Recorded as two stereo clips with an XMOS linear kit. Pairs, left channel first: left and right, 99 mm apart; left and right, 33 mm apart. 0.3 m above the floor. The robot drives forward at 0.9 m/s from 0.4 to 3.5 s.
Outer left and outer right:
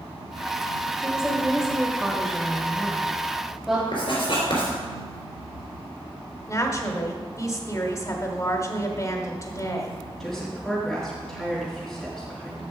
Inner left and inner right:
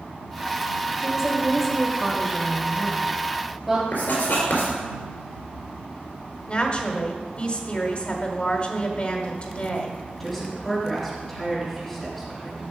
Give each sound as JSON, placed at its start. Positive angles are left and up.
{"t": 1.0, "sound": "a woman speaking", "side_deg": -5, "distance_m": 1.6}
{"t": 3.9, "sound": "writing", "side_deg": 60, "distance_m": 3.5}
{"t": 6.5, "sound": "a woman speaking", "side_deg": 35, "distance_m": 1.5}
{"t": 10.2, "sound": "a woman speaking", "side_deg": 0, "distance_m": 4.5}